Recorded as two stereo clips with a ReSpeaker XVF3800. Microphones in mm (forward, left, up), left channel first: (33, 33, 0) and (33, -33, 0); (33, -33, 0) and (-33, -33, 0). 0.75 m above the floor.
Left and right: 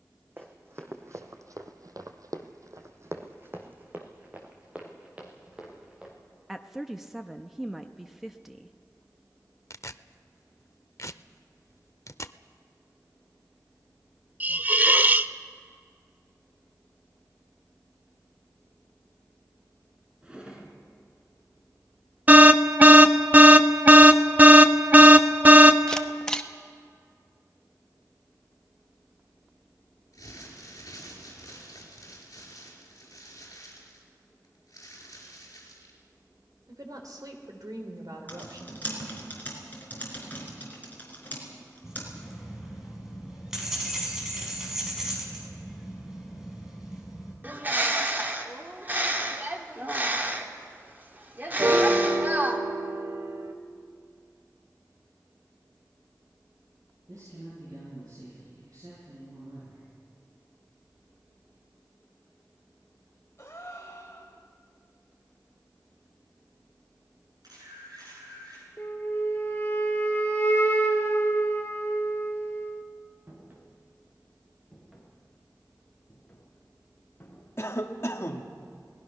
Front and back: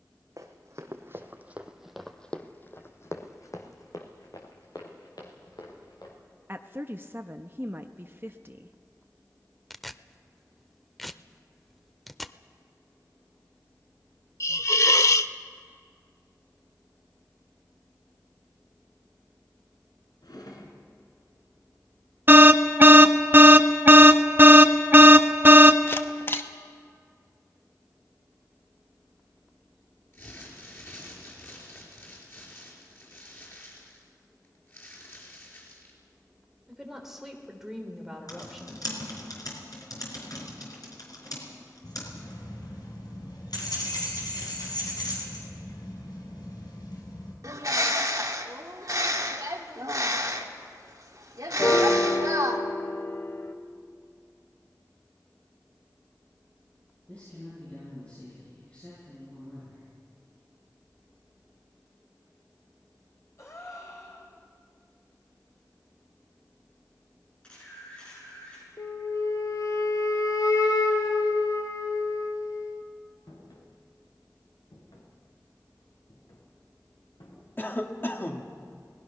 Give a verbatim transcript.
At thirty-seven, he might be fifty. I could not sleep for dreaming about eruptions. This cannot be done with safety, except in warm weather.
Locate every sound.
0.4 s running footsteps: 145° right, 2.5 m; by 6.1 s 15° right, 5 m
6.5 s a woman speaking: 170° right, 0.7 m
9.7 s tearing paper: 90° left, 0.5 m
14.4 s a hiss: 30° right, 0.6 m
20.2 s a drawer: 15° right, 3 m
22.3 s an alarm: 140° right, 0.8 m
25.9 s a camera shutter: 15° left, 0.9 m
30.1 s crumpling: 55° left, 5.5 m
36.7 s a woman speaking: 95° right, 3 m
38.3 s typing on a keyboard: 25° left, 4.5 m
41.8 s keys jangling: 10° right, 5.5 m
47.4 s a bird: 150° right, 1.7 m
51.6 s a piano: 45° right, 1.3 m
57.1 s a man speaking: 70° right, 9.5 m
63.4 s a gasp: 45° left, 4 m
67.4 s a camera shutter: 75° right, 9.5 m
68.8 s a flute: 30° left, 2.5 m
73.3 s footsteps: 30° right, 5.5 m; by 77.5 s 25° left, 6.5 m
77.6 s a cough: 50° left, 1.8 m